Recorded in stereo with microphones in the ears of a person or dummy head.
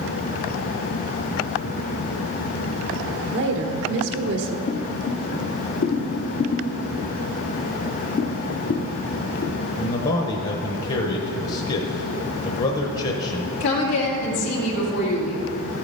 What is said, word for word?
Later, Mister Whistle. When the body had been carried to the skiff, the brother Chechen. Come again and see me before you leave.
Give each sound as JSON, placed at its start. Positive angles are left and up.
{"t": 3.3, "sound": "a woman speaking", "side_deg": -65, "distance_m": 1.3}
{"t": 4.7, "sound": "boiling", "side_deg": 50, "distance_m": 1.0}
{"t": 9.8, "sound": "a man speaking", "side_deg": 35, "distance_m": 1.0}
{"t": 13.6, "sound": "a woman speaking", "side_deg": 65, "distance_m": 2.5}